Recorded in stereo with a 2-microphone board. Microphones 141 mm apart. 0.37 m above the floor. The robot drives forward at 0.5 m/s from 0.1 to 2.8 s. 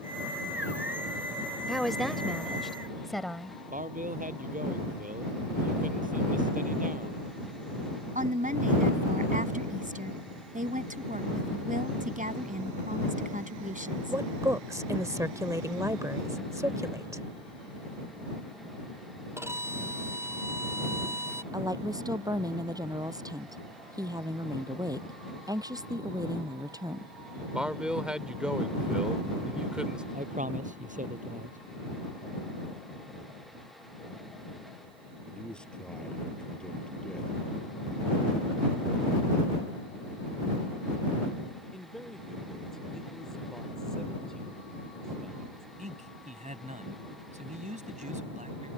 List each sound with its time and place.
1.7 s a woman speaking: centre (ahead or behind)
3.7 s a man speaking: 70° right (ahead or behind)
8.2 s a woman speaking: 70° right (ahead or behind)
14.1 s a woman speaking: 20° right (ahead or behind)
19.4 s a violin: 20° right (ahead or behind)
21.5 s a woman speaking: 25° right (ahead or behind)
27.6 s a man speaking: 5° right (ahead or behind)
30.1 s a man speaking: 65° right (ahead or behind)
35.4 s a man speaking: 5° left (ahead or behind)
41.7 s a man speaking: 5° left (ahead or behind)
45.8 s a man speaking: 60° right (ahead or behind)